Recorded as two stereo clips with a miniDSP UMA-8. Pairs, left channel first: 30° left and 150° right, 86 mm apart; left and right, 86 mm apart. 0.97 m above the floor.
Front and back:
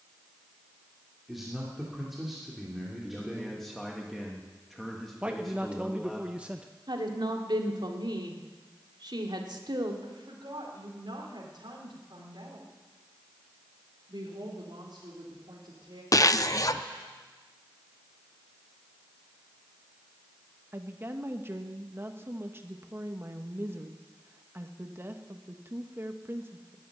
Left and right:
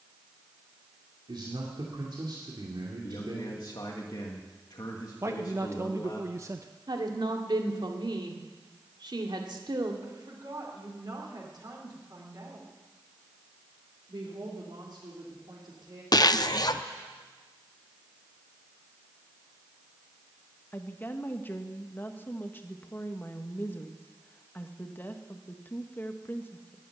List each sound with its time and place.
1.3 s a man speaking: 60° right, 2.5 m
3.0 s a man speaking: 120° left, 1.7 m
5.2 s a man speaking: 80° right, 0.7 m
6.9 s a woman speaking: 120° right, 2 m
10.0 s a woman speaking: 125° right, 3.5 m
14.1 s a woman speaking: 115° right, 3 m
16.1 s a zipper: 65° left, 0.5 m
20.7 s a woman speaking: 155° left, 1.1 m